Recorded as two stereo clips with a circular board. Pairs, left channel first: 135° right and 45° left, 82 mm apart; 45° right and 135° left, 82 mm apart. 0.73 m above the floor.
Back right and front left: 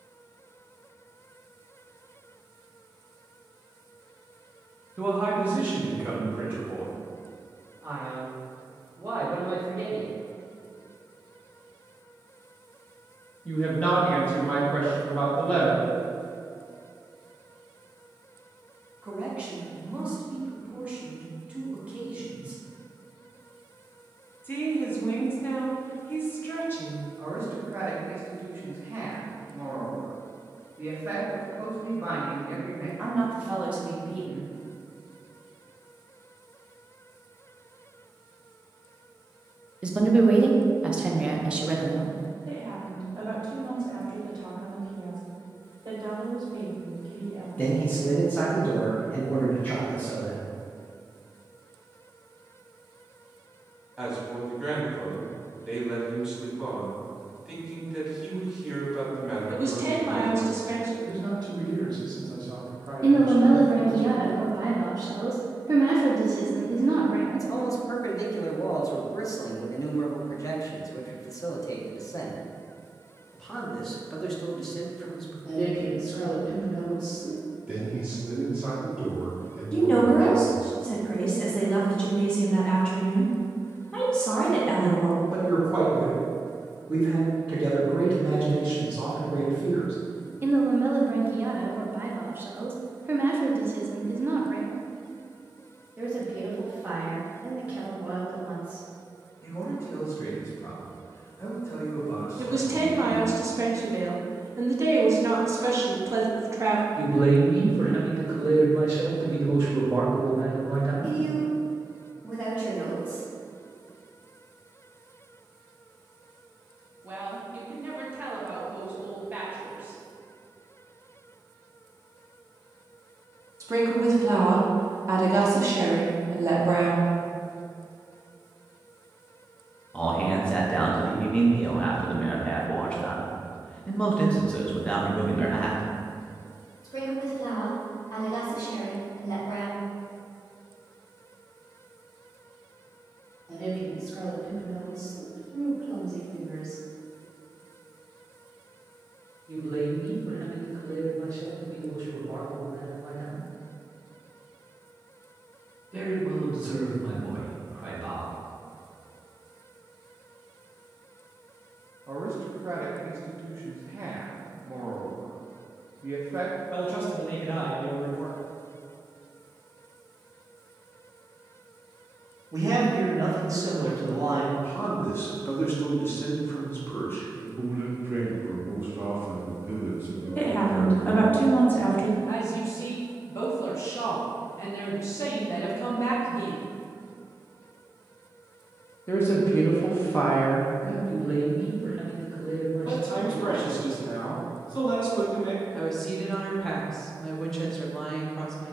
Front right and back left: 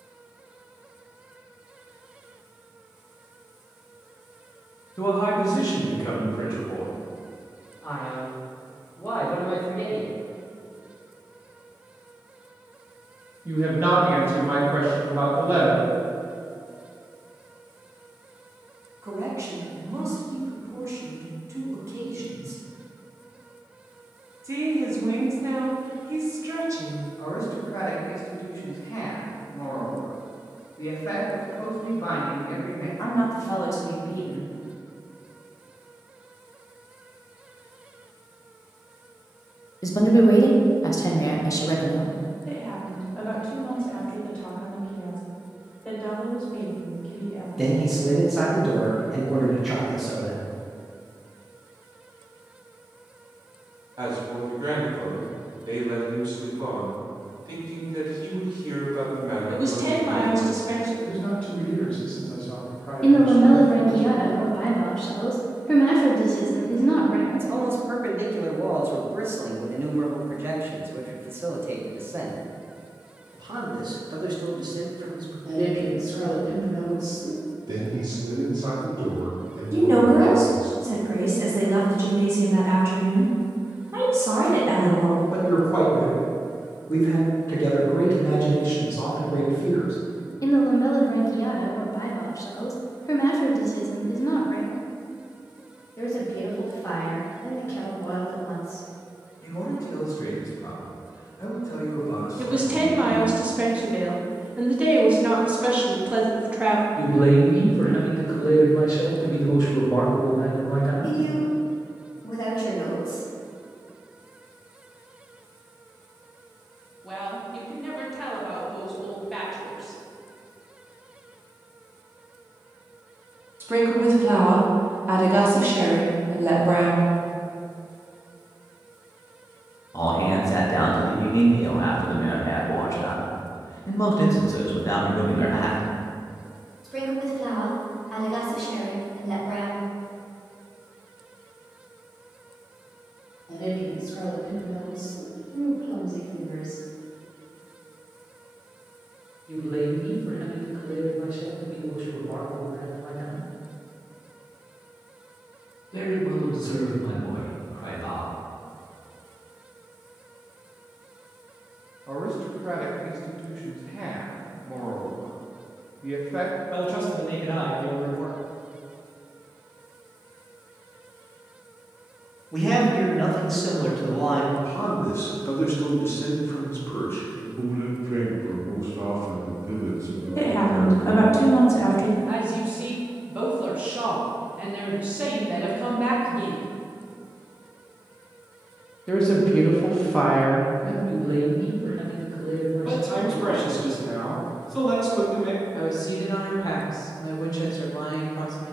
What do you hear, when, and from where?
5.0 s a man speaking: 25° right, 0.8 m; by 6.9 s 20° right, 1.7 m
7.8 s a man speaking: 10° left, 1.1 m
13.4 s a woman speaking: 165° left, 1.0 m
19.0 s a man speaking: 110° left, 1.1 m
24.4 s a woman speaking: 170° left, 0.9 m
27.2 s a man speaking: 10° right, 1.2 m
33.0 s a woman speaking: 25° right, 1.0 m
39.8 s a woman speaking: 25° right, 0.6 m
42.5 s a woman speaking: 30° left, 1.9 m
47.6 s a man speaking: 145° right, 0.8 m
54.0 s a man speaking: 130° left, 1.5 m
59.5 s a woman speaking: 95° left, 1.0 m
61.0 s a man speaking: 30° left, 1.6 m
63.0 s a woman speaking: 30° left, 0.6 m
67.3 s a man speaking: 170° right, 0.7 m
73.3 s a man speaking: 140° left, 0.9 m
75.5 s a woman speaking: 155° left, 1.4 m
77.7 s a man speaking: 130° left, 1.0 m
79.7 s a woman speaking: 155° left, 0.7 m
85.3 s a man speaking: 10° right, 1.3 m
90.4 s a woman speaking: 10° right, 0.7 m
96.0 s a woman speaking: 15° right, 0.8 m
99.4 s a man speaking: 90° right, 1.1 m
102.4 s a woman speaking: 70° left, 0.8 m
107.0 s a man speaking: 10° right, 1.8 m
111.0 s a woman speaking: 25° right, 1.0 m
117.0 s a woman speaking: 45° left, 0.9 m
123.6 s a woman speaking: 80° left, 0.9 m
129.9 s a man speaking: 65° right, 0.6 m
136.8 s a woman speaking: 135° right, 1.7 m
143.5 s a woman speaking: 35° right, 1.5 m
149.5 s a man speaking: 55° left, 1.4 m
155.9 s a man speaking: 30° right, 1.5 m
162.1 s a man speaking: 55° left, 0.5 m
166.7 s a man speaking: 90° right, 0.6 m
172.5 s a man speaking: 40° left, 1.0 m
174.6 s a man speaking: 90° right, 0.9 m
177.6 s a man speaking: 100° left, 1.0 m
180.3 s a woman speaking: 75° right, 0.8 m
182.3 s a woman speaking: 160° right, 0.9 m
189.1 s a woman speaking: 115° right, 0.7 m
191.0 s a man speaking: 130° left, 1.1 m
192.8 s a man speaking: 135° right, 2.0 m
195.7 s a woman speaking: 50° right, 0.8 m